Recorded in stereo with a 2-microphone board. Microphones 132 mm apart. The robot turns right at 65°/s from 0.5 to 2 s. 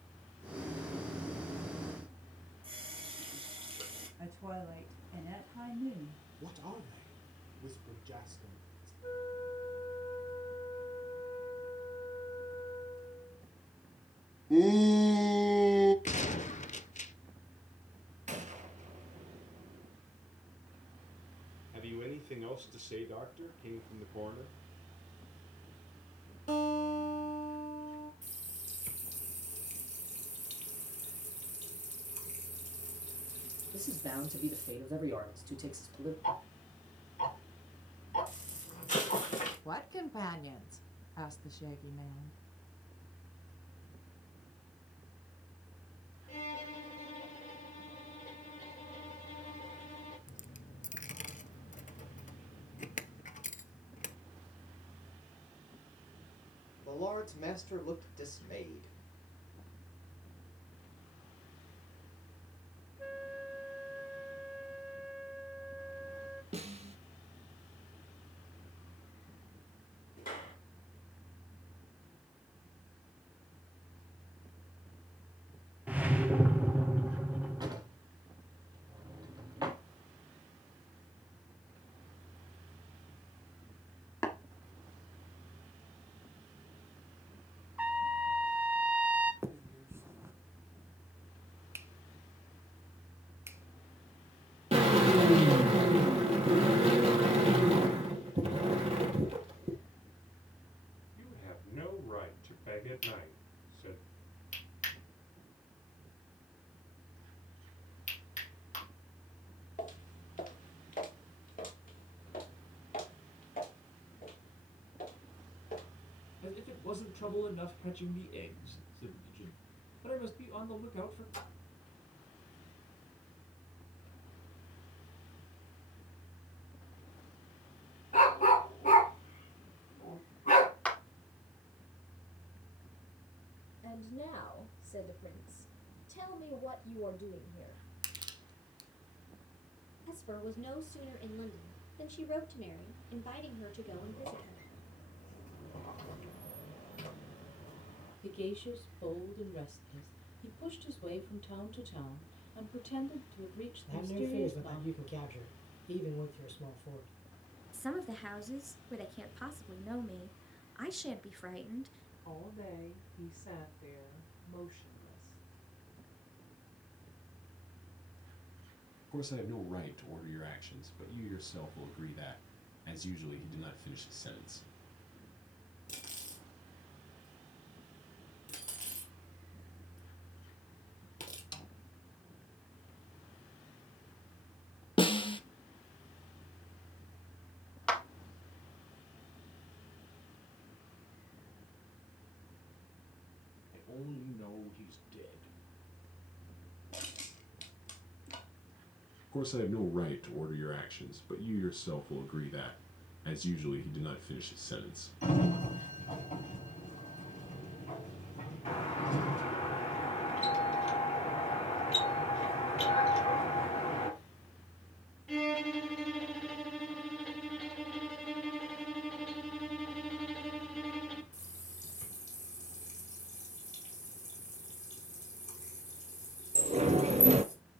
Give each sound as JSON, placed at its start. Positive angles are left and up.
{"t": 2.6, "sound": "a running tap", "side_deg": -40, "distance_m": 2.0}
{"t": 4.2, "sound": "a woman speaking", "side_deg": -20, "distance_m": 3.0}
{"t": 6.4, "sound": "a man speaking", "side_deg": -35, "distance_m": 3.0}
{"t": 9.0, "sound": "a flute", "side_deg": 55, "distance_m": 3.5}
{"t": 14.5, "sound": "a shout", "side_deg": 0, "distance_m": 1.3}
{"t": 16.1, "sound": "a gunshot", "side_deg": 65, "distance_m": 0.6}
{"t": 18.3, "sound": "a gunshot", "side_deg": -60, "distance_m": 1.1}
{"t": 21.7, "sound": "a man speaking", "side_deg": -65, "distance_m": 3.0}
{"t": 26.5, "sound": "a guitar", "side_deg": 70, "distance_m": 2.0}
{"t": 28.2, "sound": "a running tap", "side_deg": -55, "distance_m": 2.0}
{"t": 33.7, "sound": "a man speaking", "side_deg": -30, "distance_m": 3.0}
{"t": 36.2, "sound": "ticking", "side_deg": 80, "distance_m": 6.5}
{"t": 38.3, "sound": "an explosion", "side_deg": 65, "distance_m": 2.5}
{"t": 39.6, "sound": "a woman speaking", "side_deg": 30, "distance_m": 1.1}
{"t": 46.3, "sound": "a violin", "side_deg": 70, "distance_m": 4.5}
{"t": 50.3, "sound": "a dropped coin", "side_deg": 65, "distance_m": 0.5}
{"t": 56.9, "sound": "a man speaking", "side_deg": 70, "distance_m": 4.5}
{"t": 63.0, "sound": "a flute", "side_deg": -5, "distance_m": 0.5}
{"t": 66.5, "sound": "a snare drum", "side_deg": -50, "distance_m": 0.8}
{"t": 70.2, "sound": "a clap", "side_deg": 80, "distance_m": 6.0}
{"t": 75.9, "sound": "a whoosh", "side_deg": -10, "distance_m": 1.5}
{"t": 77.6, "sound": "a drawer", "side_deg": -30, "distance_m": 1.7}
{"t": 84.2, "sound": "tapping", "side_deg": 20, "distance_m": 1.9}
{"t": 87.8, "sound": "a trumpet", "side_deg": -10, "distance_m": 0.7}
{"t": 89.4, "sound": "a finger snap", "side_deg": -20, "distance_m": 0.9}
{"t": 94.7, "sound": "a drill", "side_deg": -50, "distance_m": 3.5}
{"t": 101.2, "sound": "a man speaking", "side_deg": 75, "distance_m": 7.0}
{"t": 103.0, "sound": "cutlery clinking", "side_deg": 65, "distance_m": 3.0}
{"t": 109.8, "sound": "footsteps", "side_deg": 65, "distance_m": 2.0}
{"t": 116.4, "sound": "a man speaking", "side_deg": 60, "distance_m": 4.0}
{"t": 121.3, "sound": "a splash", "side_deg": 75, "distance_m": 6.0}
{"t": 128.1, "sound": "a dog barking", "side_deg": 70, "distance_m": 5.0}
{"t": 130.8, "sound": "a clap", "side_deg": 10, "distance_m": 2.5}
{"t": 133.8, "sound": "a woman speaking", "side_deg": 65, "distance_m": 5.5}
{"t": 138.0, "sound": "crushing", "side_deg": -30, "distance_m": 0.8}
{"t": 140.1, "sound": "a woman speaking", "side_deg": 65, "distance_m": 4.5}
{"t": 143.8, "sound": "a squeak", "side_deg": 75, "distance_m": 5.0}
{"t": 148.2, "sound": "a woman speaking", "side_deg": 65, "distance_m": 4.5}
{"t": 153.9, "sound": "a man speaking", "side_deg": 55, "distance_m": 4.0}
{"t": 157.7, "sound": "a woman speaking", "side_deg": 0, "distance_m": 1.4}
{"t": 162.2, "sound": "a woman speaking", "side_deg": 80, "distance_m": 6.0}
{"t": 169.1, "sound": "a man speaking", "side_deg": 30, "distance_m": 3.0}
{"t": 175.9, "sound": "cutlery clinking", "side_deg": 70, "distance_m": 2.5}
{"t": 181.5, "sound": "a snare drum", "side_deg": 35, "distance_m": 1.2}
{"t": 185.0, "sound": "a snare drum", "side_deg": 40, "distance_m": 0.6}
{"t": 187.9, "sound": "a clap", "side_deg": 5, "distance_m": 2.0}
{"t": 193.7, "sound": "a man speaking", "side_deg": 70, "distance_m": 5.0}
{"t": 196.9, "sound": "crushing", "side_deg": 65, "distance_m": 2.0}
{"t": 199.3, "sound": "a man speaking", "side_deg": 35, "distance_m": 1.4}
{"t": 205.2, "sound": "a sliding door", "side_deg": 70, "distance_m": 5.5}
{"t": 208.7, "sound": "a doorbell", "side_deg": 55, "distance_m": 3.5}
{"t": 215.3, "sound": "a violin", "side_deg": 5, "distance_m": 1.9}
{"t": 221.3, "sound": "a running tap", "side_deg": 65, "distance_m": 4.0}
{"t": 226.6, "sound": "a sliding door", "side_deg": -55, "distance_m": 0.8}